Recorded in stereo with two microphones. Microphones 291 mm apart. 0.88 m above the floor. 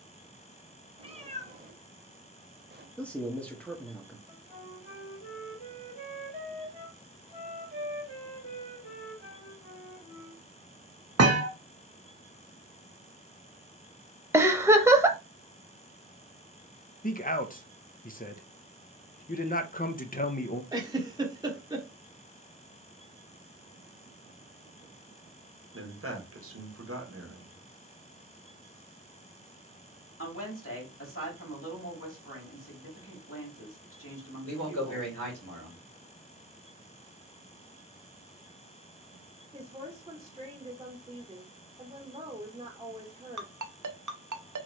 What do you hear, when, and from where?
1.0 s a cat meowing: 20° right (ahead or behind), 1.0 m; by 2.9 s 35° right (ahead or behind), 0.8 m
3.0 s a man speaking: 5° left (ahead or behind), 1.1 m
4.3 s a flute: 70° left (ahead or behind), 2.5 m
11.2 s a thud: 55° right (ahead or behind), 0.8 m
14.3 s a giggle: 10° right (ahead or behind), 0.7 m
17.0 s a man speaking: 30° left (ahead or behind), 0.6 m
20.7 s a giggle: 15° right (ahead or behind), 0.9 m
25.7 s a man speaking: 50° right (ahead or behind), 1.4 m
30.2 s a woman speaking: 50° left (ahead or behind), 2.5 m
34.5 s a man speaking: 75° left (ahead or behind), 2.5 m
39.5 s a woman speaking: 15° right (ahead or behind), 0.9 m
43.4 s a ringtone: 85° right, 0.7 m